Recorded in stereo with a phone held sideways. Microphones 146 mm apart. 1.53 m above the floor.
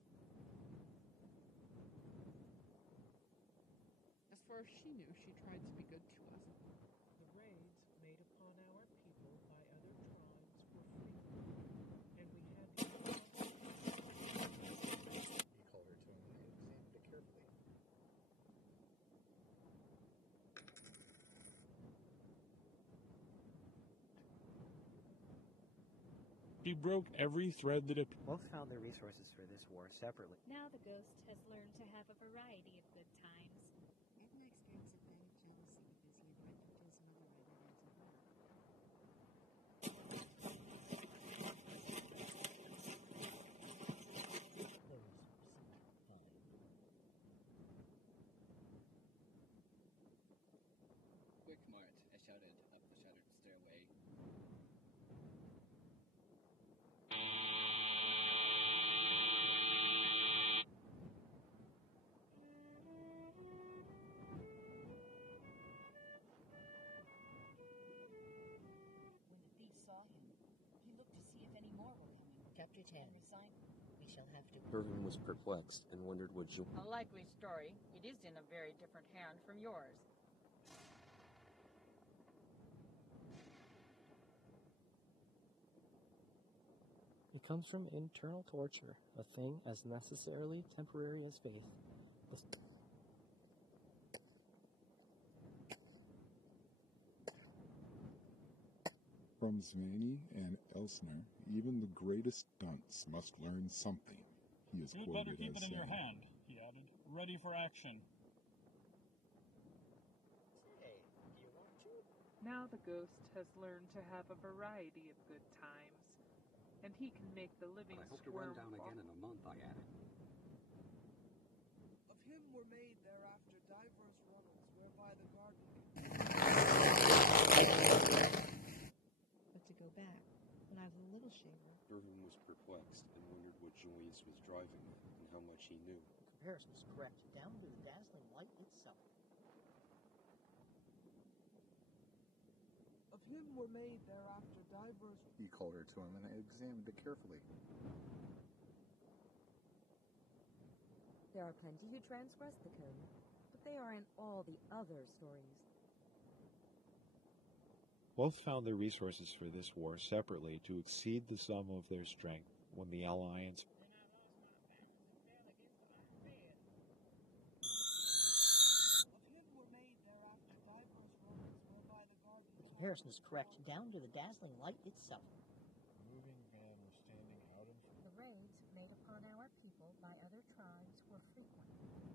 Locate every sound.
4.3 s a woman speaking: 75° left (ahead or behind)
7.2 s a woman speaking: 65° left (ahead or behind)
12.8 s a rattle: 55° left (ahead or behind)
15.5 s a man speaking: 90° right
20.6 s a dropped coin: 20° left (ahead or behind)
26.6 s a man speaking: 55° left (ahead or behind)
28.3 s a man speaking: 20° left (ahead or behind)
30.5 s a woman speaking: 50° left (ahead or behind)
34.2 s a woman speaking: 80° left
39.8 s a rattle: 50° right (ahead or behind)
44.9 s a man speaking: 60° left (ahead or behind)
51.5 s a man speaking: 85° right
57.1 s a buzzer: 50° right (ahead or behind)
62.3 s a flute: 60° right (ahead or behind)
69.3 s a woman speaking: 50° right (ahead or behind)
72.5 s a woman speaking: 70° left (ahead or behind)
74.7 s a man speaking: 30° left (ahead or behind)
76.8 s a woman speaking: 5° left (ahead or behind)
80.6 s an explosion: centre (ahead or behind)
87.3 s a man speaking: 35° right (ahead or behind)
92.5 s hammering: 25° right (ahead or behind)
99.4 s a man speaking: 60° left (ahead or behind)
104.9 s a man speaking: 50° left (ahead or behind)
110.6 s a man speaking: 70° left (ahead or behind)
112.4 s a woman speaking: 5° right (ahead or behind)
117.9 s a man speaking: 5° right (ahead or behind)
122.1 s a woman speaking: 80° right
126.0 s a zipper: 80° left
129.5 s a woman speaking: 60° left (ahead or behind)
131.9 s a man speaking: 70° left (ahead or behind)
136.2 s a man speaking: 30° right (ahead or behind)
143.1 s a woman speaking: 40° left (ahead or behind)
145.4 s a man speaking: 25° right (ahead or behind)
151.3 s a woman speaking: 20° left (ahead or behind)
158.2 s a man speaking: 45° right (ahead or behind)
163.7 s a woman speaking: 75° right (ahead or behind)
167.6 s a chime: 5° right (ahead or behind)
169.1 s a woman speaking: 50° right (ahead or behind)
172.6 s a man speaking: 35° left (ahead or behind)
175.9 s a man speaking: 60° left (ahead or behind)
178.0 s a woman speaking: 25° right (ahead or behind)